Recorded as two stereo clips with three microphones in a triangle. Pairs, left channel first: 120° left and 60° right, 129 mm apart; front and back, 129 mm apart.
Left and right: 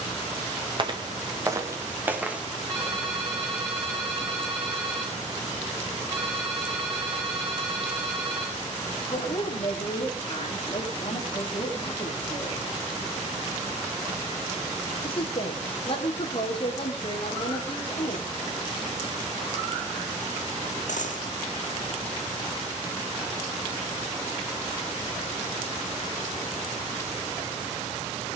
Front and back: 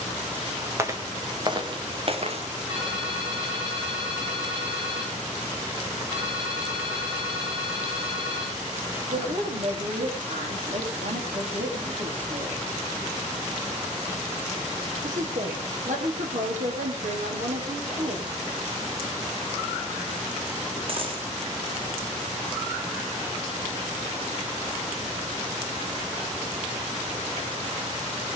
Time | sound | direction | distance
0.8 | footsteps | 110° right | 3.5 m
2.7 | a ringtone | 125° right | 8.5 m
9.1 | a woman speaking | 170° left | 8.5 m
15.0 | a woman speaking | 165° left | 6 m
20.9 | a dropped coin | 135° left | 4.5 m